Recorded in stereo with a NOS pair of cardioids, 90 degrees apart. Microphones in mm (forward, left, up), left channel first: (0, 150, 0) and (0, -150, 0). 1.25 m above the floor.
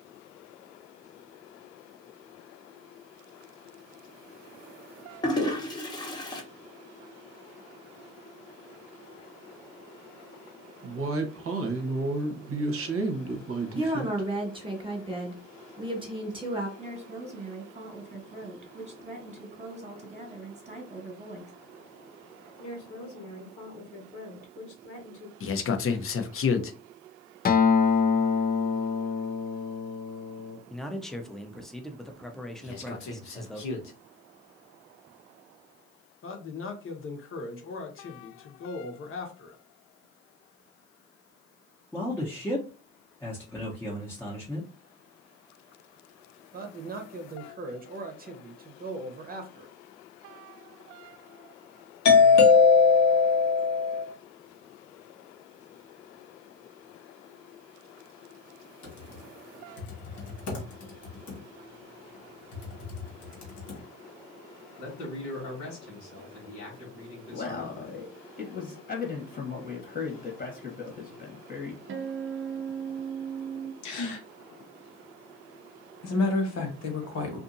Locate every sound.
5.2 s a toilet flushing: 15° left, 1.0 m
10.8 s a woman speaking: 45° right, 0.9 m
13.8 s a woman speaking: 15° right, 1.3 m
16.8 s a woman speaking: 25° right, 1.2 m
22.6 s a woman speaking: 65° left, 1.3 m
25.4 s a man speaking: 45° left, 0.7 m
27.4 s a guitar: 30° left, 0.5 m
30.7 s a man speaking: straight ahead, 0.7 m
32.6 s a man speaking: 65° left, 1.2 m
36.2 s a man speaking: 45° left, 1.0 m
41.9 s a man speaking: 10° left, 0.8 m
46.5 s a man speaking: 30° right, 0.9 m
52.0 s a doorbell: 70° left, 1.1 m
58.8 s typing on a keyboard: 70° left, 1.6 m
64.8 s a man speaking: 60° left, 1.5 m
67.3 s a man speaking: 30° left, 1.2 m
71.9 s a guitar: 45° right, 0.6 m
73.8 s a gasp: 70° left, 0.8 m
76.0 s a woman speaking: 60° left, 1.3 m